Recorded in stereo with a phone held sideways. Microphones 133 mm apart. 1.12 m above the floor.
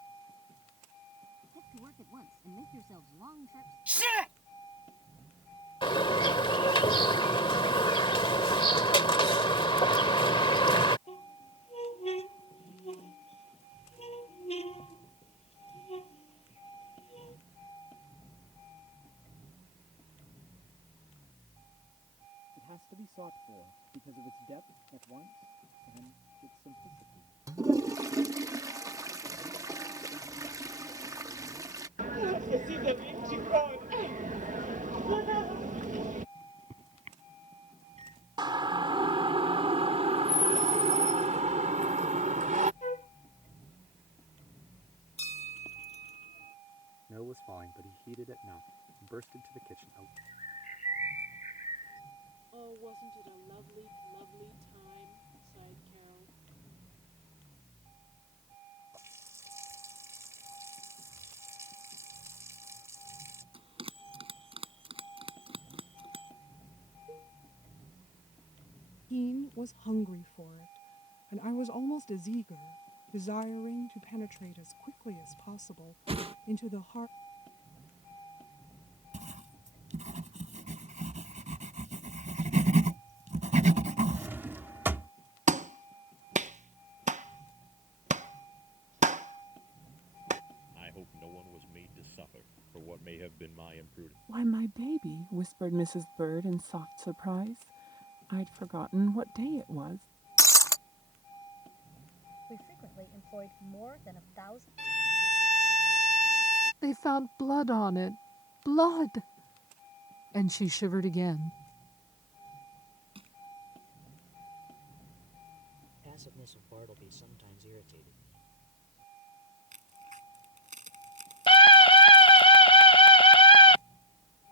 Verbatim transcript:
Get to work at once and make yourselves long trips. Shit! It has to be sought for because of its depth at once and its simplicity. Necesita vincicone! Noah was falling, but he heeded it not and burst into the kitchen. Oh. Oh, wasn't it a lovely, lovely time? Sighed Carol. Keen was hungry for it, and I was almost as eager, desiring to penetrate as quickly as possible into the heart. I hope no one was made to suffer for what may have been my imprudence. Why, my baby, whispered Missus Bird in soft surprise. I'd forgotten what day it was. We frequently employed more than a thousand. They found blood on it. Blood! And she shivered again. Passiveness of Bartleby sometimes irritated me.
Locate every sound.
1.5 s a woman speaking: 25° right (ahead or behind)
3.9 s a shout: 10° right (ahead or behind)
5.8 s a bird: 40° left (ahead or behind)
11.1 s a squeak: 50° left (ahead or behind)
22.6 s a man speaking: 60° right (ahead or behind)
27.5 s a toilet flushing: 25° right (ahead or behind)
32.0 s laughter: 70° right (ahead or behind)
36.4 s a microwave: 55° right (ahead or behind)
38.4 s a siren: 35° right (ahead or behind); by 42.7 s 70° right (ahead or behind)
42.8 s a flute: 70° left (ahead or behind)
45.2 s a bell: 50° left (ahead or behind)
47.1 s a man speaking: 15° right (ahead or behind)
50.2 s a bird: 70° left (ahead or behind)
52.5 s a woman speaking: 50° right (ahead or behind)
58.9 s a running tap: 20° right (ahead or behind)
63.5 s a bell: 45° right (ahead or behind)
67.1 s a cowbell: 35° right (ahead or behind)
69.1 s a woman speaking: 65° left (ahead or behind)
76.1 s a whoosh: 45° right (ahead or behind)
79.1 s writing: 70° right (ahead or behind)
84.2 s a drawer: 15° right (ahead or behind)
85.5 s a clap: 65° right (ahead or behind)
90.8 s a man speaking: 15° right (ahead or behind)
94.3 s a woman speaking: 30° right (ahead or behind)
100.4 s breaking glass: 25° left (ahead or behind)
102.5 s a woman speaking: 20° left (ahead or behind)
104.8 s a violin: 60° right (ahead or behind)
106.8 s a woman speaking: 25° left (ahead or behind)
113.2 s crushing: 45° right (ahead or behind)
116.0 s a man speaking: 70° right (ahead or behind)
119.7 s a crack: 70° right (ahead or behind)
121.5 s a scream: 40° left (ahead or behind)